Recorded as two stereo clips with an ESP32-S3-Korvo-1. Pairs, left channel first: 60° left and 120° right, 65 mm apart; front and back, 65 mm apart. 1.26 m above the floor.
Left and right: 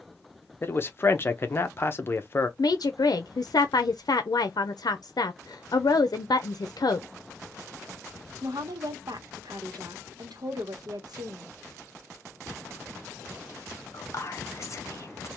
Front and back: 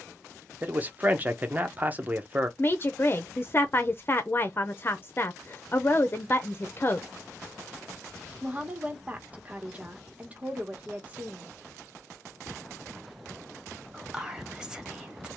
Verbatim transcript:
That it was French I could not possibly infer. Major Griggs, who sat by his fat wife on the top step, arose and buttoned his coat. Mohammed went back to Khadija and told her what he had seen. Who are listening?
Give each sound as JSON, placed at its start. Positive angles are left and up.
{"t": 0.6, "sound": "a man speaking", "azimuth_deg": 115, "distance_m": 0.8}
{"t": 2.6, "sound": "a woman speaking", "azimuth_deg": 55, "distance_m": 0.5}
{"t": 8.4, "sound": "a woman speaking", "azimuth_deg": -110, "distance_m": 1.1}
{"t": 13.9, "sound": "whispering", "azimuth_deg": 100, "distance_m": 1.1}